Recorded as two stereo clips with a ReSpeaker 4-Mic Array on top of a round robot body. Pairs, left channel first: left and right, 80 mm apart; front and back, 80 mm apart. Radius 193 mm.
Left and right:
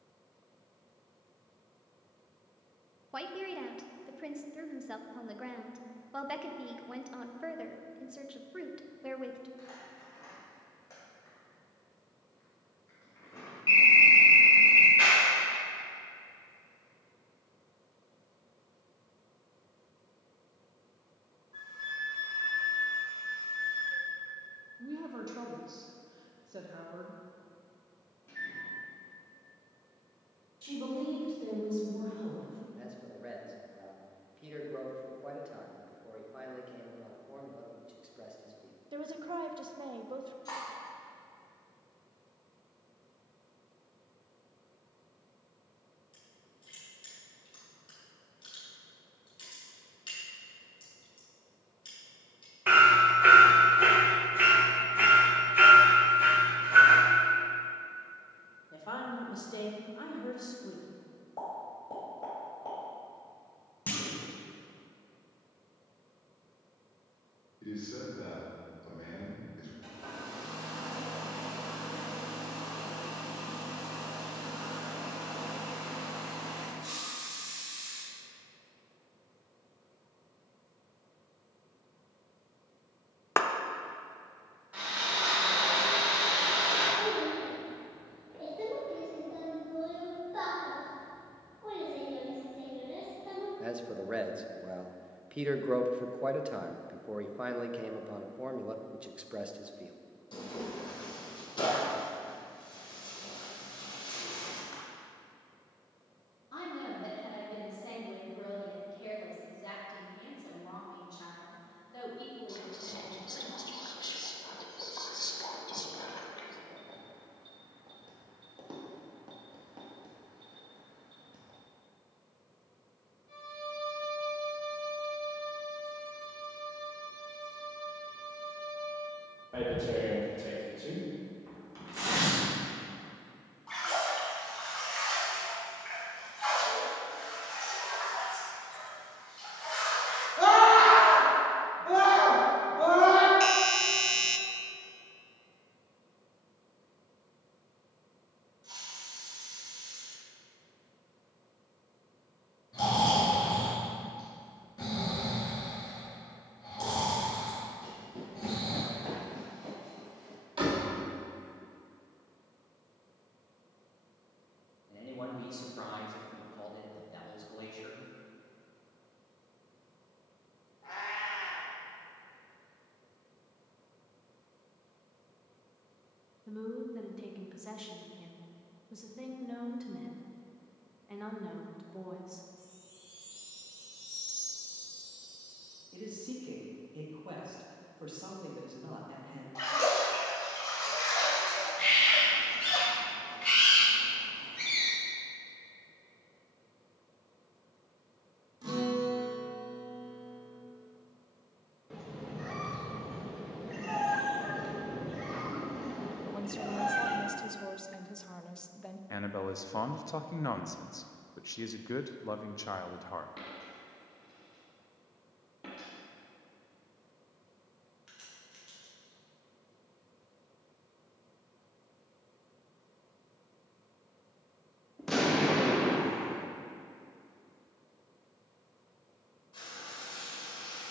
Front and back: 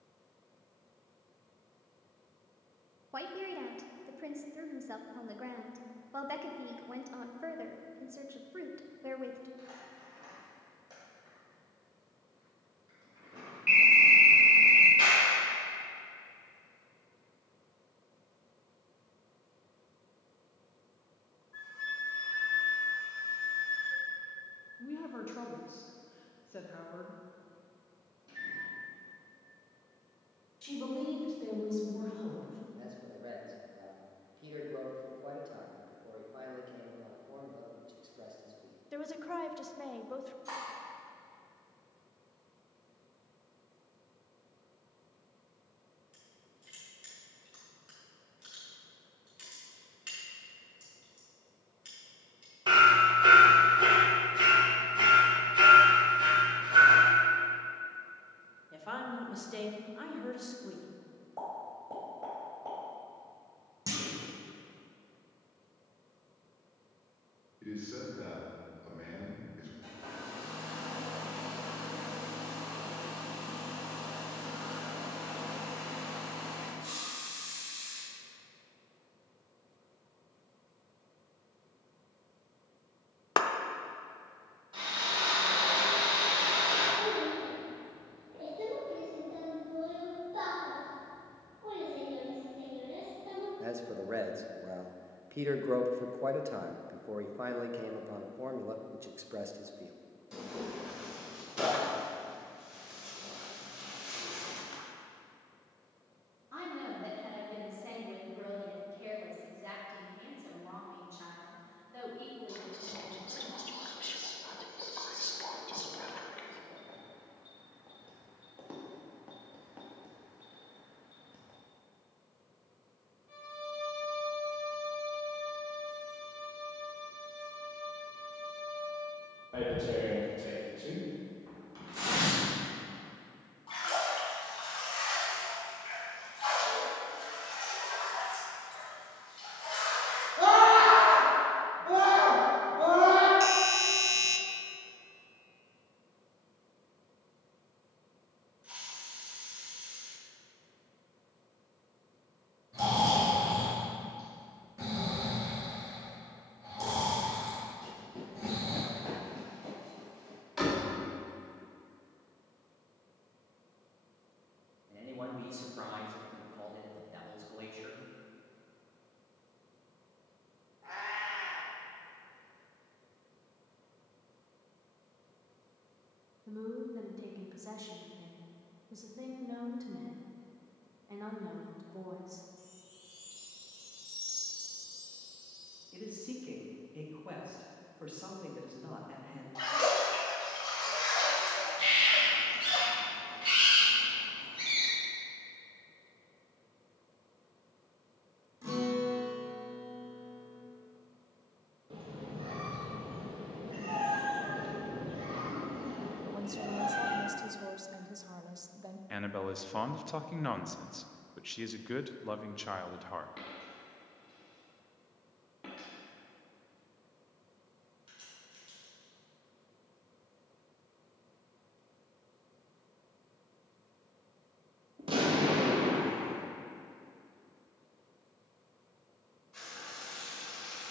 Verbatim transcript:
Quite wearied out, the Prince threw himself upon the ground, while Bécafigue went on further in search of fruit wherewith to "We have our troubles," said Howard. She believed there was more hope. As for the rest, well, Peter groped for quite a time before he finally came upon a formula which expressed his feelings. There was a cry of dismay, both from If I'm not mistaken, I heard a squeak. It is said that a man is... As for the Reds, well, Peter groped for quite a time before he finally came upon a formula which expressed his feelings. I know that had I been the sanguine, brilliant, careless, exacting, handsome, romping child, though equally dependent and Maybe turn to take two. Ah! Ah! Ah! Can anyone be surprised that we called it the Devil's Glacier? The mood that had taken possession of him was a thing known to men and unknown to boys. It is seeking a quest for something that is not at hand. When Sir Lancelot missed his horse and his harness, then Annabelle is fond of talking nonsense, but she is a good, loving child at heart.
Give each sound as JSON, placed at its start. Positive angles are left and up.
{"t": 3.1, "sound": "a woman speaking", "azimuth_deg": -160, "distance_m": 0.8}
{"t": 9.6, "sound": "crumpling", "azimuth_deg": 145, "distance_m": 1.9}
{"t": 13.7, "sound": "an alarm", "azimuth_deg": 100, "distance_m": 1.5}
{"t": 15.0, "sound": "a clap", "azimuth_deg": -160, "distance_m": 3.0}
{"t": 21.5, "sound": "a flute", "azimuth_deg": -60, "distance_m": 0.6}
{"t": 24.8, "sound": "a woman speaking", "azimuth_deg": -60, "distance_m": 0.7}
{"t": 28.3, "sound": "a microwave", "azimuth_deg": 150, "distance_m": 2.5}
{"t": 30.6, "sound": "a woman speaking", "azimuth_deg": -85, "distance_m": 2.5}
{"t": 32.8, "sound": "a man speaking", "azimuth_deg": -165, "distance_m": 1.4}
{"t": 38.9, "sound": "a woman speaking", "azimuth_deg": -90, "distance_m": 0.6}
{"t": 40.5, "sound": "cutlery clinking", "azimuth_deg": 130, "distance_m": 1.8}
{"t": 46.1, "sound": "crushing", "azimuth_deg": 100, "distance_m": 2.5}
{"t": 52.7, "sound": "hammering", "azimuth_deg": -155, "distance_m": 1.2}
{"t": 58.7, "sound": "a woman speaking", "azimuth_deg": 90, "distance_m": 1.3}
{"t": 61.4, "sound": "a pop", "azimuth_deg": 125, "distance_m": 1.2}
{"t": 63.9, "sound": "a clunk", "azimuth_deg": 155, "distance_m": 1.3}
{"t": 67.6, "sound": "a man speaking", "azimuth_deg": 115, "distance_m": 2.5}
{"t": 69.8, "sound": "a hair dryer", "azimuth_deg": -125, "distance_m": 1.5}
{"t": 76.8, "sound": "a hiss", "azimuth_deg": -130, "distance_m": 2.5}
{"t": 83.4, "sound": "a clap", "azimuth_deg": 30, "distance_m": 0.5}
{"t": 84.7, "sound": "sawing", "azimuth_deg": -160, "distance_m": 2.0}
{"t": 87.0, "sound": "a child speaking", "azimuth_deg": -165, "distance_m": 1.3}
{"t": 93.6, "sound": "a man speaking", "azimuth_deg": -155, "distance_m": 0.7}
{"t": 100.3, "sound": "tearing paper", "azimuth_deg": 100, "distance_m": 2.0}
{"t": 104.7, "sound": "crushing", "azimuth_deg": 40, "distance_m": 0.7}
{"t": 106.5, "sound": "a woman speaking", "azimuth_deg": 125, "distance_m": 2.5}
{"t": 112.5, "sound": "whispering", "azimuth_deg": 70, "distance_m": 1.3}
{"t": 116.7, "sound": "keys jangling", "azimuth_deg": -110, "distance_m": 1.3}
{"t": 123.3, "sound": "a violin", "azimuth_deg": -115, "distance_m": 2.5}
{"t": 129.5, "sound": "tearing paper", "azimuth_deg": -140, "distance_m": 2.5}
{"t": 133.7, "sound": "a splash", "azimuth_deg": 10, "distance_m": 0.8}
{"t": 140.4, "sound": "a scream", "azimuth_deg": 170, "distance_m": 2.5}
{"t": 143.4, "sound": "a doorbell", "azimuth_deg": 170, "distance_m": 0.8}
{"t": 148.6, "sound": "a hiss", "azimuth_deg": -105, "distance_m": 1.0}
{"t": 152.7, "sound": "snoring", "azimuth_deg": 130, "distance_m": 2.0}
{"t": 157.8, "sound": "running footsteps", "azimuth_deg": -95, "distance_m": 2.5}
{"t": 160.6, "sound": "a door slam", "azimuth_deg": -90, "distance_m": 1.8}
{"t": 164.9, "sound": "a man speaking", "azimuth_deg": 125, "distance_m": 1.7}
{"t": 170.8, "sound": "a cat meowing", "azimuth_deg": 125, "distance_m": 1.0}
{"t": 176.5, "sound": "a woman speaking", "azimuth_deg": -170, "distance_m": 1.1}
{"t": 182.6, "sound": "a chime", "azimuth_deg": 55, "distance_m": 0.8}
{"t": 185.9, "sound": "a man speaking", "azimuth_deg": -105, "distance_m": 1.2}
{"t": 189.6, "sound": "a splash", "azimuth_deg": 40, "distance_m": 0.7}
{"t": 191.8, "sound": "a bird", "azimuth_deg": 170, "distance_m": 1.7}
{"t": 198.6, "sound": "a guitar", "azimuth_deg": -125, "distance_m": 1.1}
{"t": 201.9, "sound": "a squeak", "azimuth_deg": -175, "distance_m": 0.7}
{"t": 206.2, "sound": "a woman speaking", "azimuth_deg": 170, "distance_m": 0.6}
{"t": 209.1, "sound": "a man speaking", "azimuth_deg": 85, "distance_m": 0.5}
{"t": 213.4, "sound": "a dropped coin", "azimuth_deg": -80, "distance_m": 0.7}
{"t": 218.1, "sound": "a crack", "azimuth_deg": -170, "distance_m": 2.5}
{"t": 225.0, "sound": "an explosion", "azimuth_deg": 180, "distance_m": 0.6}
{"t": 229.5, "sound": "frying", "azimuth_deg": 85, "distance_m": 1.1}